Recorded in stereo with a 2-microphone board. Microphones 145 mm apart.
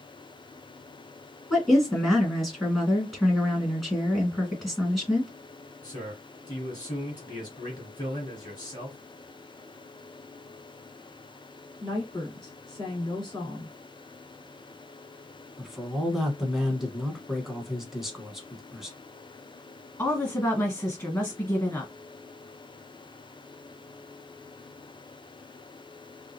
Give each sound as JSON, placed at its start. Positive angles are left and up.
{"t": 1.5, "sound": "a woman speaking", "side_deg": 0, "distance_m": 2.0}
{"t": 5.8, "sound": "a man speaking", "side_deg": 20, "distance_m": 1.9}
{"t": 11.8, "sound": "a woman speaking", "side_deg": 30, "distance_m": 1.8}
{"t": 15.6, "sound": "a man speaking", "side_deg": 0, "distance_m": 1.0}
{"t": 20.0, "sound": "a woman speaking", "side_deg": 15, "distance_m": 1.7}